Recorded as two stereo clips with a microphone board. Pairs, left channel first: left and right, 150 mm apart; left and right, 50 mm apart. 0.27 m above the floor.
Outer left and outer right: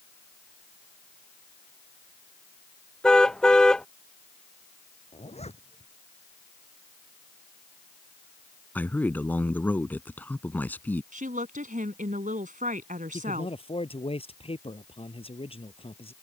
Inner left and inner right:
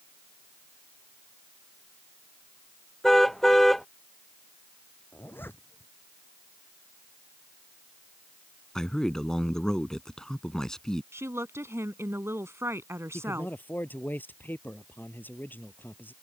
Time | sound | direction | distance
3.0 | a car horn | 5° left (ahead or behind) | ?
5.1 | a zipper | 45° left (ahead or behind) | ?
8.8 | a man speaking | 10° left (ahead or behind) | ?
11.1 | a woman speaking | 65° right (ahead or behind) | ?
13.1 | a man speaking | 40° left (ahead or behind) | ?